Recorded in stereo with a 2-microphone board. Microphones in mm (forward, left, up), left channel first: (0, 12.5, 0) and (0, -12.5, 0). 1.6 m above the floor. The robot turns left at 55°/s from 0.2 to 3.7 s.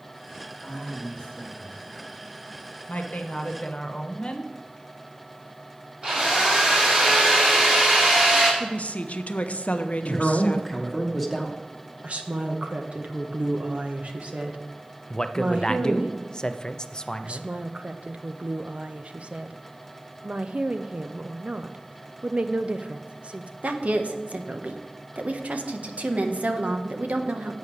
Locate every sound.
0.6 s a man speaking: 70° left, 2.5 m; by 1.8 s 5° left, 2.5 m
2.9 s a woman speaking: 80° left, 1.2 m; by 4.5 s 35° left, 1.2 m
6.0 s a drill: 40° right (ahead or behind), 4.5 m
8.6 s a woman speaking: 65° left (ahead or behind), 0.8 m
10.1 s a man speaking: 5° right (ahead or behind), 1.7 m
12.0 s a woman speaking: 55° right (ahead or behind), 1.2 m
15.1 s a man speaking: 30° left (ahead or behind), 0.6 m
17.2 s a woman speaking: 50° right (ahead or behind), 0.6 m
23.6 s a woman speaking: 65° right (ahead or behind), 1.1 m